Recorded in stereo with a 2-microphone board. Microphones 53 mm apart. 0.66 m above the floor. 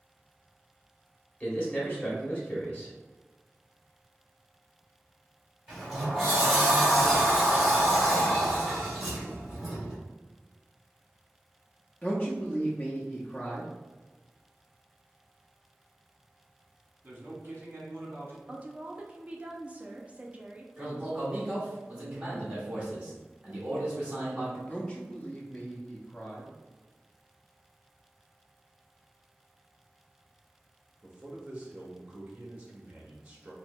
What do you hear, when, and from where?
1.4 s a man speaking: 30° left (ahead or behind), 1.6 m
5.7 s a sliding door: 10° right (ahead or behind), 1.8 m
12.0 s a man speaking: 35° left (ahead or behind), 0.7 m
17.0 s a man speaking: 40° right (ahead or behind), 1.5 m
18.5 s a woman speaking: 25° right (ahead or behind), 0.5 m
20.8 s a man speaking: 25° right (ahead or behind), 1.7 m
24.7 s a man speaking: 25° left (ahead or behind), 0.8 m
31.0 s a man speaking: 15° right (ahead or behind), 0.8 m